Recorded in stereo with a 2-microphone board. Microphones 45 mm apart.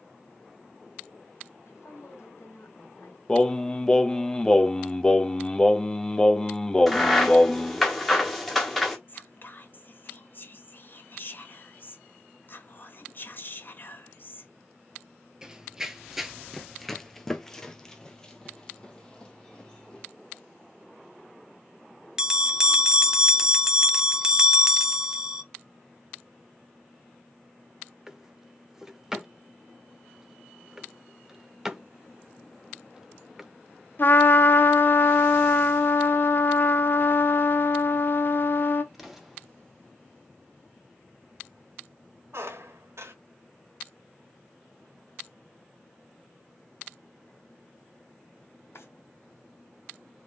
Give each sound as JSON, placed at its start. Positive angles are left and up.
{"t": 1.6, "sound": "a woman speaking", "side_deg": 75, "distance_m": 2.5}
{"t": 3.3, "sound": "singing", "side_deg": 15, "distance_m": 0.7}
{"t": 6.9, "sound": "a crack", "side_deg": 5, "distance_m": 1.6}
{"t": 9.1, "sound": "whispering", "side_deg": 45, "distance_m": 1.2}
{"t": 15.4, "sound": "running footsteps", "side_deg": -15, "distance_m": 0.9}
{"t": 22.2, "sound": "a bell", "side_deg": -15, "distance_m": 0.5}
{"t": 28.1, "sound": "a drawer", "side_deg": -10, "distance_m": 0.7}
{"t": 34.0, "sound": "a trumpet", "side_deg": 45, "distance_m": 0.7}
{"t": 38.9, "sound": "an explosion", "side_deg": -5, "distance_m": 1.3}
{"t": 42.3, "sound": "a squeak", "side_deg": -70, "distance_m": 1.3}
{"t": 48.8, "sound": "a drawer", "side_deg": 65, "distance_m": 1.7}